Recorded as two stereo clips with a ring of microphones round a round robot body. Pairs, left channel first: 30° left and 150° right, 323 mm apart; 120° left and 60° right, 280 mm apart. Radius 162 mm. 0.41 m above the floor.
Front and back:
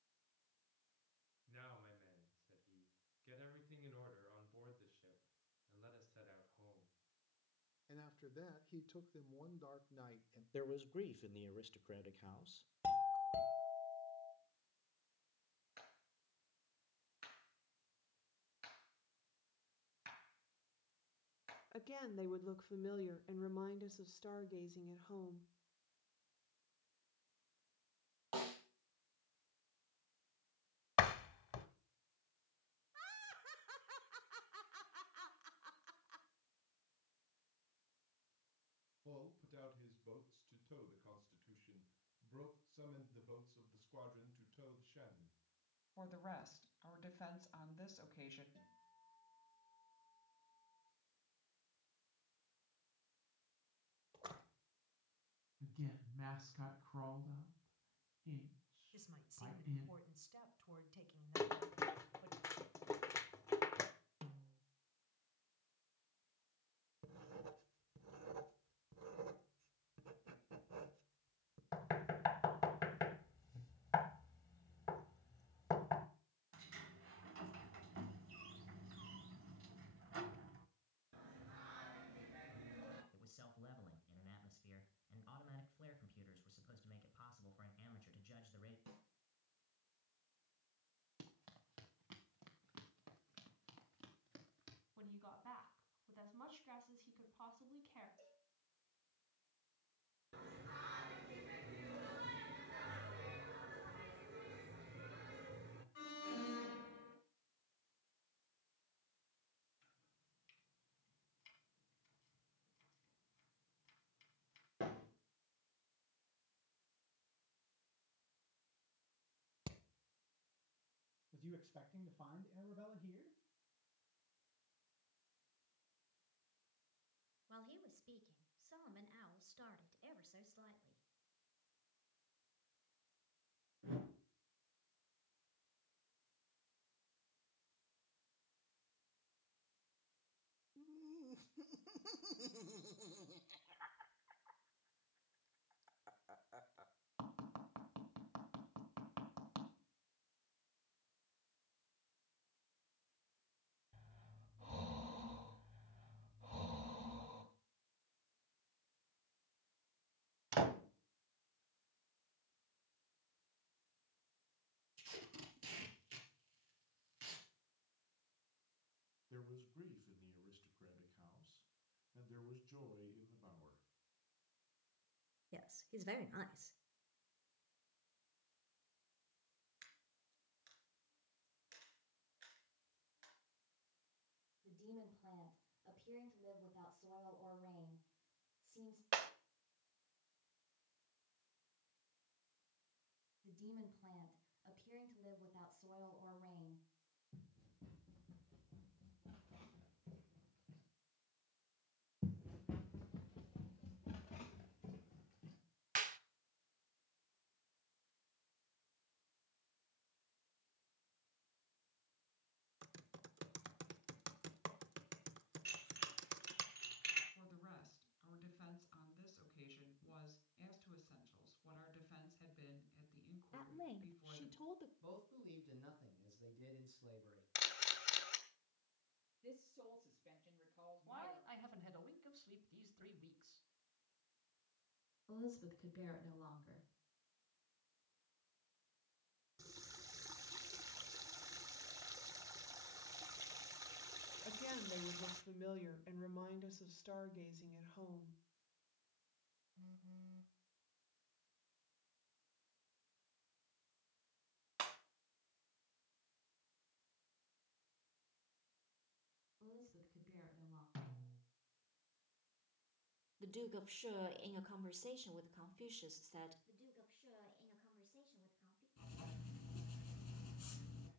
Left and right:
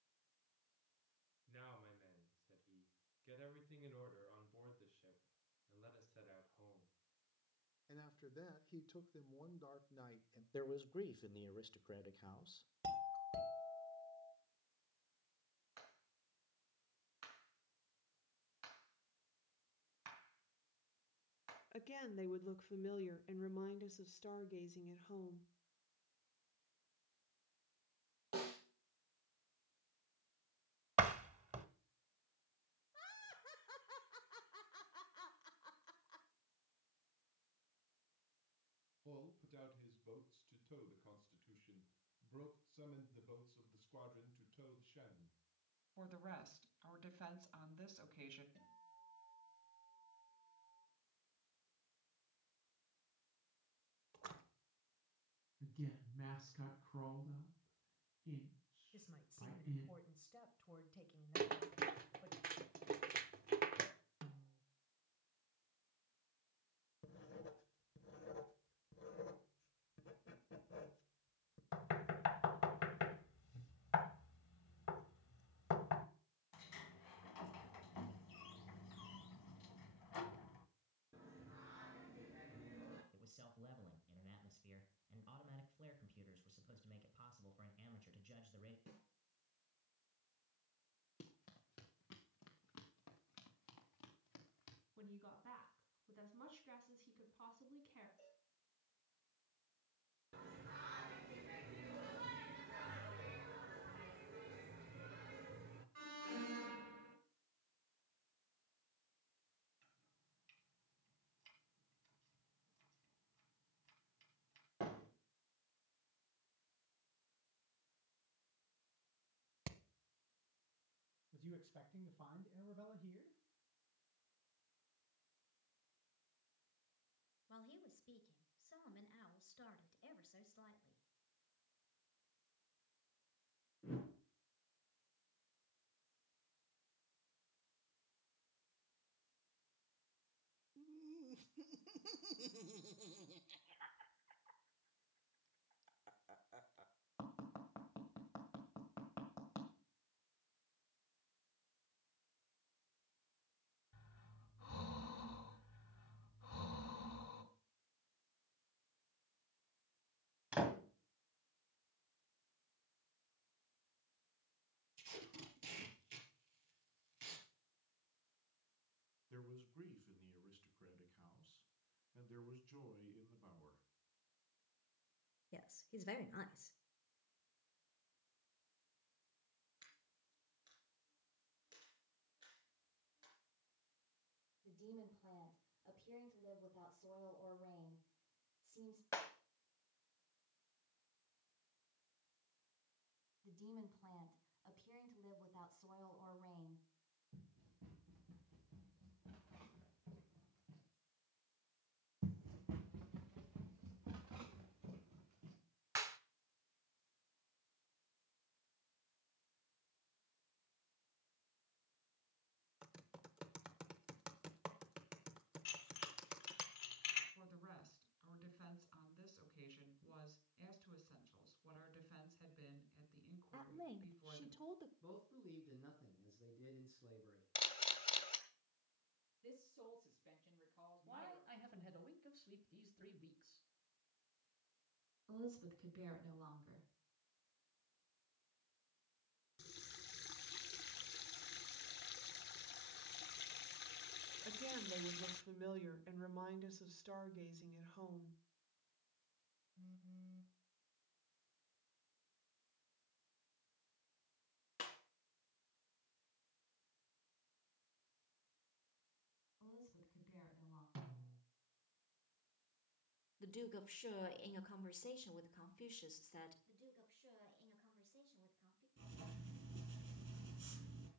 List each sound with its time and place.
1.5 s a man speaking: 105° right, 6 m
7.9 s a man speaking: 75° left, 0.8 m
10.5 s a man speaking: 70° left, 0.8 m
12.8 s a doorbell: 70° right, 2 m
15.8 s a clap: 85° right, 4.5 m
21.7 s a woman speaking: 90° left, 0.8 m
28.3 s a snare drum: 125° right, 4.5 m
31.0 s a door slam: 5° left, 1.7 m
32.9 s laughter: 170° right, 1.3 m
39.0 s a man speaking: 100° right, 6.5 m
46.0 s a woman speaking: 50° right, 3 m
48.5 s a guitar: 75° right, 7.5 m
54.1 s a splash: 75° right, 1.8 m
55.6 s a woman speaking: 115° right, 2.5 m
58.9 s a woman speaking: 155° right, 1.9 m
61.4 s a rattle: 40° right, 0.8 m
64.2 s a snare drum: 85° right, 0.7 m
67.0 s writing: 175° left, 0.9 m
71.7 s knocking: 110° left, 1.5 m
76.5 s a sliding door: 155° left, 0.8 m
81.1 s singing: 140° right, 1.8 m
83.1 s a man speaking: straight ahead, 2.5 m
88.9 s a snare drum: 130° right, 3.5 m
91.2 s running footsteps: 170° right, 1.8 m; by 94.8 s 150° left, 3 m
95.0 s a woman speaking: 115° right, 3 m
98.2 s a cowbell: 150° right, 7.5 m
100.3 s singing: 105° right, 1.1 m
106.0 s an alarm: 30° right, 6 m
109.8 s chopping: 25° right, 6.5 m
114.8 s a thud: 90° right, 7.5 m
119.7 s hammering: 75° right, 0.8 m
121.3 s a man speaking: 70° right, 8.5 m
127.5 s a woman speaking: 165° left, 1.8 m
133.8 s a whoosh: 155° right, 5 m
140.8 s laughter: 80° right, 0.9 m
147.2 s tapping: 160° right, 1.7 m
153.9 s breathing: 145° left, 2.5 m
160.5 s a door slam: 145° right, 1.7 m
165.0 s tape being pulled: 100° right, 3 m
169.3 s a man speaking: 75° right, 4 m
175.5 s a woman speaking: 165° left, 1.2 m
179.8 s a dropped coin: 135° right, 3 m
184.6 s a woman speaking: 90° right, 7.5 m
189.1 s breaking glass: 160° right, 1.0 m
193.4 s a woman speaking: 85° right, 3.5 m
197.3 s running footsteps: 70° right, 8 m; by 200.9 s 85° right, 4 m
202.2 s running footsteps: 75° right, 1.1 m; by 205.6 s 35° right, 5.5 m
205.9 s a clap: 125° right, 0.5 m
212.8 s typing on a keyboard: 145° right, 0.6 m
215.7 s dishes clattering: 150° left, 3 m
217.3 s a woman speaking: 30° right, 5.5 m
223.5 s a woman speaking: 5° right, 1.1 m
225.0 s a man speaking: 140° right, 4.5 m
227.6 s a camera shutter: 60° left, 1.6 m
229.4 s a woman speaking: 80° right, 8 m
231.1 s a man speaking: 120° right, 2.5 m
235.3 s a woman speaking: 50° right, 6 m
239.6 s a running tap: 135° left, 0.5 m
244.4 s a woman speaking: 30° right, 1.9 m
249.8 s a phone buzzing: 115° right, 0.8 m
254.8 s breaking glass: 170° right, 1.1 m
259.6 s a woman speaking: 145° left, 3.5 m
260.9 s a snare drum: 95° right, 4.5 m
263.4 s a woman speaking: 155° left, 1.5 m
266.7 s a woman speaking: 65° right, 7.5 m
269.0 s writing: 15° right, 5 m